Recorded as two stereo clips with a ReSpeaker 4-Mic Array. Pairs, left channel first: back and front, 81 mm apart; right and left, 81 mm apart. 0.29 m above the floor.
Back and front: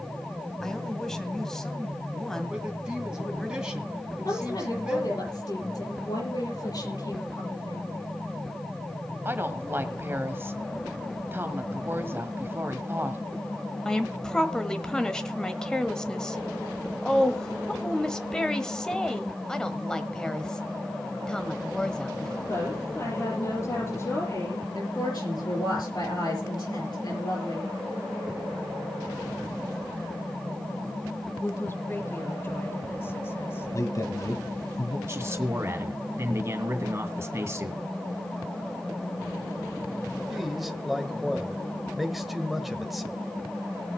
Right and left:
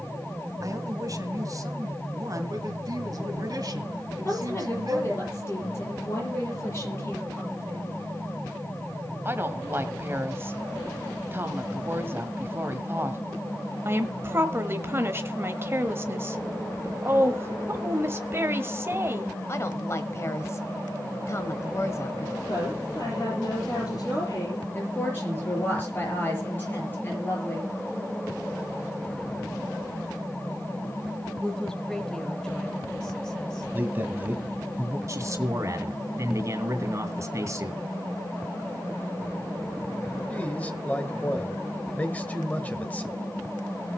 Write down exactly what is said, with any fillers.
I only wish I knew someone where the demons of the perdition. Ultimately avoided us, Steventon. Why bring affliction to your company? I don't like Paris. Tom let the words out before he thought. I am properly punished for my carelessness. Oh, what will Miss Barry say? I don't like Paris. Tom let the words out. Both, I have no doubt at your aid. Their fortunes were watched by eyes intent and lovely. Ruth was greatly overjoyed at this success. Late that night, she swore at him, then began ripping off the spacesuit. Cheese, like oil, makes too much of itself.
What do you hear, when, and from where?
0.6 s a man speaking: 100° left, 2 m
2.5 s a man speaking: 80° left, 2.5 m
4.2 s a woman speaking: 145° right, 7.5 m
9.2 s a woman speaking: 45° left, 1.6 m
13.8 s a woman speaking: 105° left, 1.1 m
19.5 s a woman speaking: 105° right, 1.2 m
22.5 s a woman speaking: 135° right, 6.5 m
24.7 s a woman speaking: 150° right, 7 m
31.4 s a woman speaking: 165° right, 1.0 m
33.7 s a man speaking: 150° left, 1.9 m
35.1 s a man speaking: 50° left, 2.5 m
40.3 s a man speaking: 85° right, 1.3 m